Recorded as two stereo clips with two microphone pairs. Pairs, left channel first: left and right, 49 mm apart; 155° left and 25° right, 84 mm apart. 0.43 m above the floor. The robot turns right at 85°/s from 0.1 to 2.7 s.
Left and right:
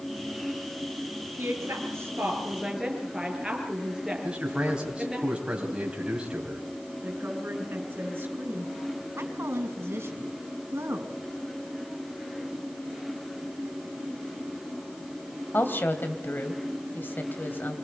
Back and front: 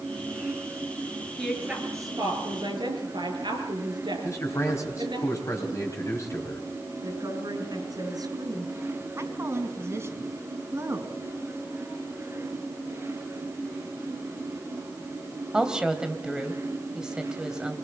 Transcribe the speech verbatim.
The exact spot was identified after his death. Mister Francis, And who was presently introduced to her. Recovering excess screen. I call in a physician. Hello. I'll show them through, he said to his uncle.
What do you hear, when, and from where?
1.4 s a woman speaking: 125° right, 6.5 m; by 5.2 s 10° right, 6.5 m
4.2 s a man speaking: 155° right, 3 m
7.0 s a woman speaking: 55° right, 5.5 m
9.2 s a woman speaking: 80° right, 4 m
15.5 s a woman speaking: 55° left, 2.5 m